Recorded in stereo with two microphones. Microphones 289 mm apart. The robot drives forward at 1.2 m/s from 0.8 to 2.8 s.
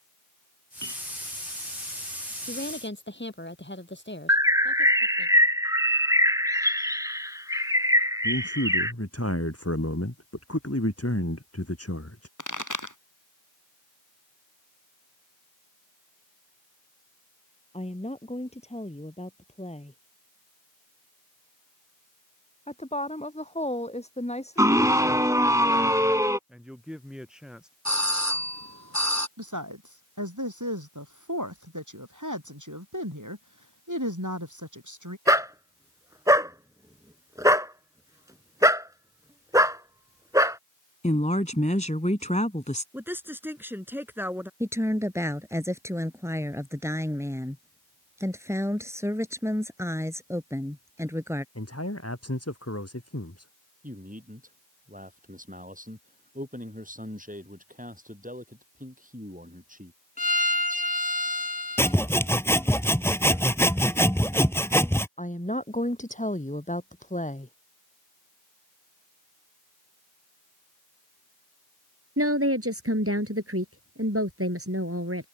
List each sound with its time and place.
0.8 s a bell: 75° left (ahead or behind); by 0.9 s 70° left (ahead or behind)
2.5 s a woman speaking: 35° left (ahead or behind); by 5.3 s 40° left (ahead or behind)
4.3 s a bird: 10° right (ahead or behind)
8.2 s a man speaking: 50° left (ahead or behind)
12.4 s a pop: 80° left
17.7 s a woman speaking: 20° left (ahead or behind)
22.7 s a woman speaking: 20° left (ahead or behind)
24.6 s a scream: 10° right (ahead or behind)
26.5 s a man speaking: centre (ahead or behind)
27.9 s a doorbell: 65° right (ahead or behind)
29.4 s a woman speaking: 80° right
35.3 s a dog barking: 10° right (ahead or behind)
41.0 s a woman speaking: 25° left (ahead or behind)
42.9 s a woman speaking: 5° right (ahead or behind)
44.6 s a woman speaking: 10° right (ahead or behind)
51.5 s a man speaking: 50° left (ahead or behind)
53.8 s a man speaking: 25° right (ahead or behind)
60.2 s a violin: 25° left (ahead or behind)
61.8 s sawing: 10° left (ahead or behind)
65.2 s a woman speaking: 25° left (ahead or behind)
72.2 s a woman speaking: 50° right (ahead or behind)